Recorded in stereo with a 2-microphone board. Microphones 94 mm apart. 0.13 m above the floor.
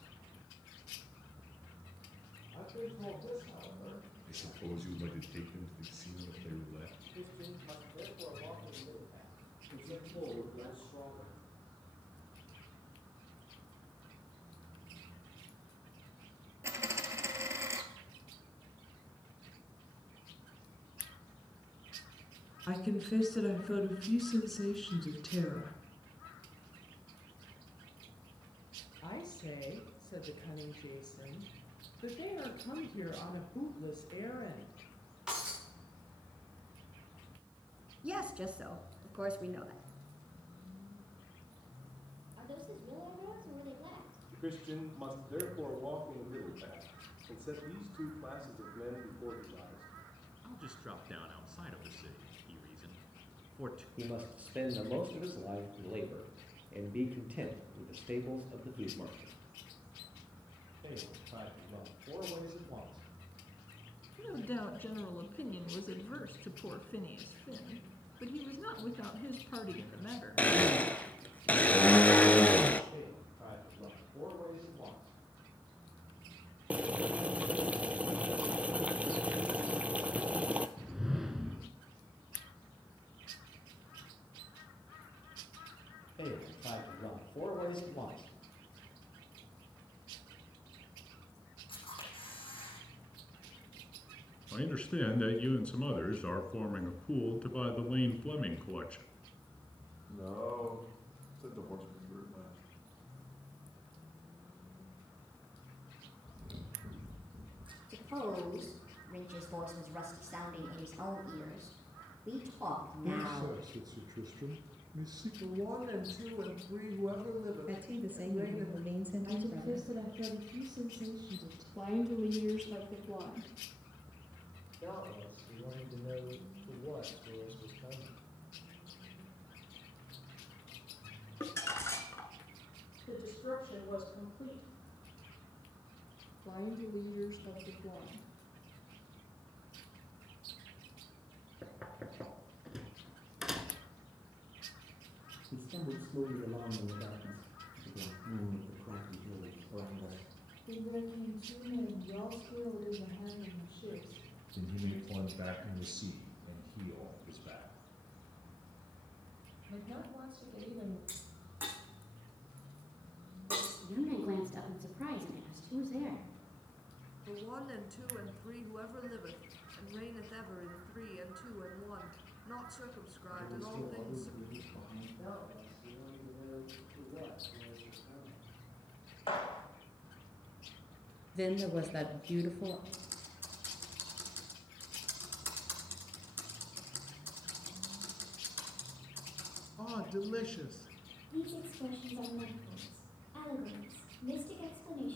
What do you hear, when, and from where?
2.5 s a man speaking: 35° left (ahead or behind), 3 m
4.3 s a man speaking: 5° left (ahead or behind), 1.9 m
7.1 s a man speaking: 30° right (ahead or behind), 4.5 m
9.7 s a man speaking: 70° left (ahead or behind), 4.5 m
16.6 s a dropped coin: 30° right (ahead or behind), 1.0 m
22.7 s a woman speaking: 5° left (ahead or behind), 1.5 m
29.0 s a woman speaking: 50° left (ahead or behind), 2 m
35.3 s breaking glass: 10° right (ahead or behind), 7.5 m
38.0 s a woman speaking: 15° right (ahead or behind), 1.0 m
42.4 s a woman speaking: 60° right (ahead or behind), 3.5 m
44.3 s a man speaking: 10° right (ahead or behind), 3.5 m
50.4 s a man speaking: 10° right (ahead or behind), 1.1 m
54.0 s a man speaking: 15° right (ahead or behind), 2.5 m
60.8 s a man speaking: 50° right (ahead or behind), 4 m
64.2 s a woman speaking: 20° left (ahead or behind), 1.1 m
70.4 s a blender: 20° left (ahead or behind), 0.6 m
72.9 s a man speaking: 10° right (ahead or behind), 5 m
76.7 s boiling: 15° right (ahead or behind), 0.7 m
80.8 s a whoosh: 5° right (ahead or behind), 0.7 m
86.2 s a man speaking: 60° left (ahead or behind), 3.5 m
91.7 s a camera shutter: 70° left (ahead or behind), 7 m
94.5 s a man speaking: 15° left (ahead or behind), 1.2 m
100.1 s a man speaking: 5° left (ahead or behind), 3.5 m
106.2 s chewing: 65° right (ahead or behind), 2.5 m
107.9 s a woman speaking: 15° right (ahead or behind), 2.5 m
113.0 s a man speaking: 45° right (ahead or behind), 1.7 m
115.4 s a woman speaking: 35° right (ahead or behind), 1.9 m
117.7 s a woman speaking: 20° right (ahead or behind), 3 m
119.2 s a woman speaking: 45° right (ahead or behind), 1.9 m
121.8 s a woman speaking: centre (ahead or behind), 2.5 m
124.8 s a man speaking: 15° left (ahead or behind), 3.5 m
131.4 s crumpling: 30° left (ahead or behind), 1.3 m
133.1 s a woman speaking: 70° left (ahead or behind), 6 m
136.4 s a woman speaking: 45° left (ahead or behind), 2 m
141.6 s knocking: 5° right (ahead or behind), 1.0 m
145.5 s a man speaking: 20° right (ahead or behind), 3 m
150.7 s a woman speaking: 50° left (ahead or behind), 3.5 m
154.6 s a man speaking: 50° right (ahead or behind), 2.5 m
159.7 s a woman speaking: 70° right (ahead or behind), 3.5 m
161.1 s a crack: 20° right (ahead or behind), 7 m
163.8 s a woman speaking: 20° right (ahead or behind), 2.5 m
167.3 s a woman speaking: 5° right (ahead or behind), 1.2 m
173.3 s a man speaking: 60° left (ahead or behind), 4 m
175.2 s a man speaking: 10° left (ahead or behind), 6.5 m
179.3 s a gunshot: 75° left (ahead or behind), 3 m
181.3 s a woman speaking: centre (ahead or behind), 1.8 m
182.9 s typing on a keyboard: 25° right (ahead or behind), 2.0 m
189.8 s a man speaking: 10° left (ahead or behind), 1.2 m
191.3 s a woman speaking: 15° left (ahead or behind), 5 m